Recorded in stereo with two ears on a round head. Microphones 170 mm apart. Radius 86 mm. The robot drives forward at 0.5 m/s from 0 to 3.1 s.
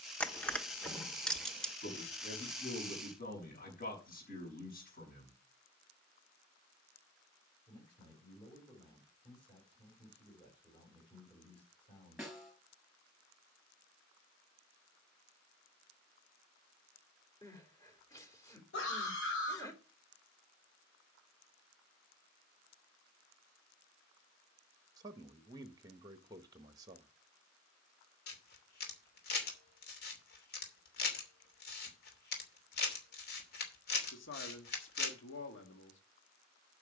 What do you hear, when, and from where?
0.2 s crushing: 5° left (ahead or behind), 1.0 m
1.8 s a man speaking: 40° left (ahead or behind), 6.5 m; by 5.4 s 45° left (ahead or behind), 6 m
7.7 s a man speaking: 25° left (ahead or behind), 5.5 m
12.2 s a snare drum: 5° right (ahead or behind), 5 m
17.4 s crying: 20° left (ahead or behind), 3 m
18.7 s a scream: 60° left (ahead or behind), 3.5 m
25.0 s a man speaking: 20° right (ahead or behind), 0.9 m
28.3 s a camera shutter: 50° left (ahead or behind), 2.5 m
34.1 s a man speaking: 65° left (ahead or behind), 1.6 m